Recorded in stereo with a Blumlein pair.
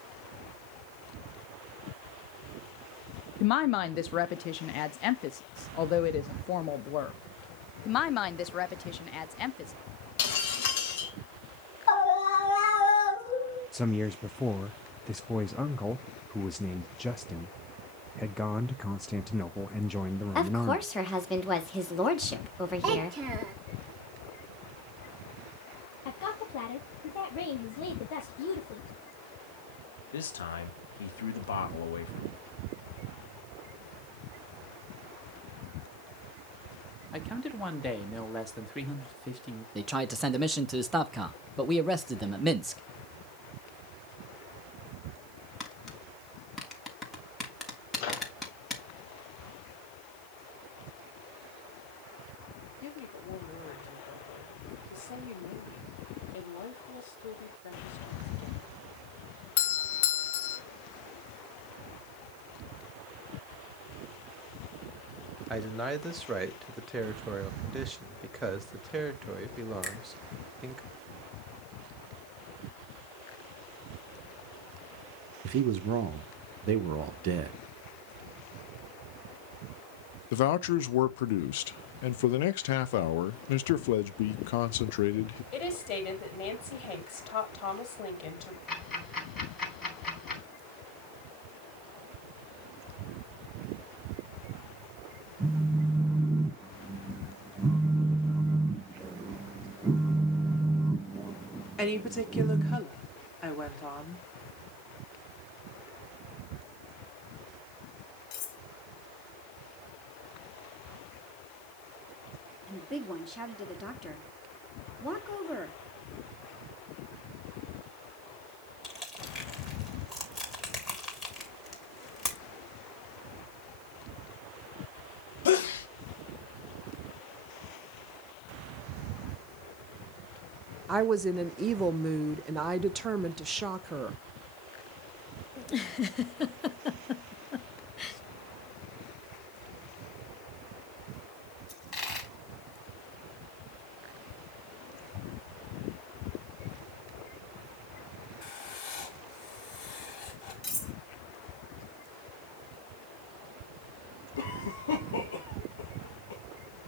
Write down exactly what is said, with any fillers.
To my mind, this repetition adds emphasis, although it is a formal blur. To my mind, this repetition adds emphasis. Some years before, this boy's uncle, who was named Justin, had gone to Constantinople and joined the Roman army. Of course her husband was his lordship over here. I've got the platter, and that rain has laid the dust beautifully. This time, he threw the bottle away from me. I counted one day no less than three hundred fifty... They tried to send a mission to Stavka, but we arrested them at Minsk. I deny this right to the territorial condition because the territory belongs in... If he was wrong, they were all dead. The vouchers were produced, and for the next half hour, Mister Fledgeby concentrated... It is stated that Nancy Hanks taught Thomas Lincoln to... Any particular color? I went on. And the big one shouted to the doctor, "Walk over!" I was in an evil mood, and I determined to shock her.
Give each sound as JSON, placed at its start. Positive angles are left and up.
{"t": 3.4, "sound": "a woman speaking", "azimuth_deg": 40, "distance_m": 0.6}
{"t": 7.8, "sound": "a woman speaking", "azimuth_deg": 35, "distance_m": 0.6}
{"t": 10.2, "sound": "breaking glass", "azimuth_deg": 55, "distance_m": 3.5}
{"t": 11.9, "sound": "a scream", "azimuth_deg": 60, "distance_m": 3.5}
{"t": 13.7, "sound": "a man speaking", "azimuth_deg": 5, "distance_m": 0.5}
{"t": 20.4, "sound": "a woman speaking", "azimuth_deg": 15, "distance_m": 2.5}
{"t": 22.8, "sound": "a child speaking", "azimuth_deg": -25, "distance_m": 2.5}
{"t": 26.1, "sound": "a woman speaking", "azimuth_deg": 45, "distance_m": 2.5}
{"t": 30.1, "sound": "a man speaking", "azimuth_deg": 65, "distance_m": 2.0}
{"t": 37.1, "sound": "a man speaking", "azimuth_deg": 0, "distance_m": 2.0}
{"t": 39.8, "sound": "a man speaking", "azimuth_deg": -10, "distance_m": 1.4}
{"t": 45.6, "sound": "tapping", "azimuth_deg": 10, "distance_m": 3.0}
{"t": 48.0, "sound": "a microwave", "azimuth_deg": 45, "distance_m": 3.0}
{"t": 52.8, "sound": "a woman speaking", "azimuth_deg": 50, "distance_m": 4.5}
{"t": 59.6, "sound": "a doorbell", "azimuth_deg": 55, "distance_m": 1.3}
{"t": 65.5, "sound": "a man speaking", "azimuth_deg": -10, "distance_m": 1.7}
{"t": 69.8, "sound": "a finger snap", "azimuth_deg": 5, "distance_m": 1.8}
{"t": 75.4, "sound": "a man speaking", "azimuth_deg": -35, "distance_m": 1.3}
{"t": 80.3, "sound": "a man speaking", "azimuth_deg": 50, "distance_m": 0.8}
{"t": 85.5, "sound": "a woman speaking", "azimuth_deg": 35, "distance_m": 5.5}
{"t": 88.7, "sound": "ticking", "azimuth_deg": 15, "distance_m": 4.0}
{"t": 95.4, "sound": "a phone buzzing", "azimuth_deg": -10, "distance_m": 0.9}
{"t": 101.8, "sound": "a woman speaking", "azimuth_deg": 10, "distance_m": 3.0}
{"t": 108.3, "sound": "cutlery clinking", "azimuth_deg": 40, "distance_m": 1.6}
{"t": 112.7, "sound": "a woman speaking", "azimuth_deg": 0, "distance_m": 2.5}
{"t": 118.8, "sound": "crushing", "azimuth_deg": 5, "distance_m": 3.0}
{"t": 125.5, "sound": "a sneeze", "azimuth_deg": 65, "distance_m": 1.5}
{"t": 130.9, "sound": "a woman speaking", "azimuth_deg": -20, "distance_m": 1.0}
{"t": 135.6, "sound": "a giggle", "azimuth_deg": 20, "distance_m": 0.7}
{"t": 141.7, "sound": "a dropped coin", "azimuth_deg": 15, "distance_m": 3.5}
{"t": 148.4, "sound": "writing", "azimuth_deg": 35, "distance_m": 4.5}
{"t": 150.6, "sound": "cutlery clinking", "azimuth_deg": 10, "distance_m": 2.5}
{"t": 154.4, "sound": "a cough", "azimuth_deg": 70, "distance_m": 4.0}